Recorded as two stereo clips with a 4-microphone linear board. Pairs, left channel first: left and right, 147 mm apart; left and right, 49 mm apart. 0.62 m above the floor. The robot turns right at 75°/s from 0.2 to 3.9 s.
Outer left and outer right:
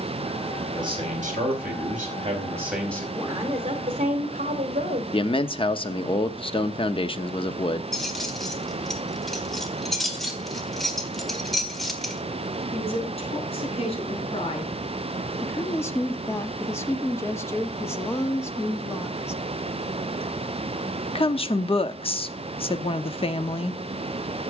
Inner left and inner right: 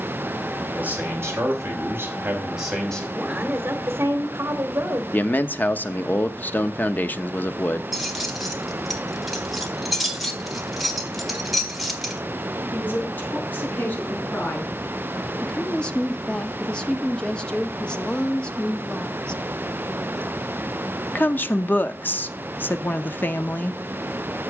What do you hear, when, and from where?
0.7 s a man speaking: 160° right, 4.5 m; by 3.0 s 20° left, 4.5 m
3.1 s a woman speaking: 175° right, 1.7 m; by 5.0 s 120° right, 1.7 m
5.1 s a man speaking: 35° left (ahead or behind), 0.7 m
7.9 s keys jangling: centre (ahead or behind), 1.5 m
12.7 s a woman speaking: 40° left (ahead or behind), 5 m
15.4 s a woman speaking: 20° left (ahead or behind), 0.9 m
21.1 s a woman speaking: 40° left (ahead or behind), 0.7 m